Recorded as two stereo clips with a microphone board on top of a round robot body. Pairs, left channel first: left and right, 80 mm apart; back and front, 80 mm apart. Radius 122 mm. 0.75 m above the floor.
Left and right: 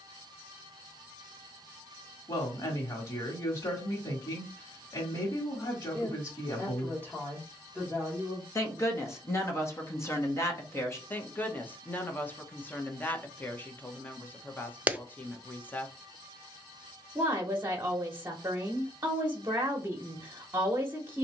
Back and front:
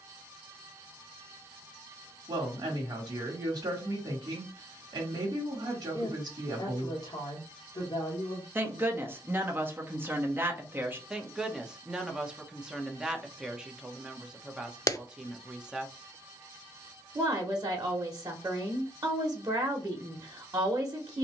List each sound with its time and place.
2.3 s a woman speaking: 40° left, 1.8 m
5.9 s a woman speaking: 150° left, 1.4 m
8.6 s a woman speaking: 55° left, 1.3 m
11.1 s a woman speaking: 70° left, 1.0 m
14.9 s a clap: 155° right, 0.6 m
17.1 s a woman speaking: 35° right, 1.1 m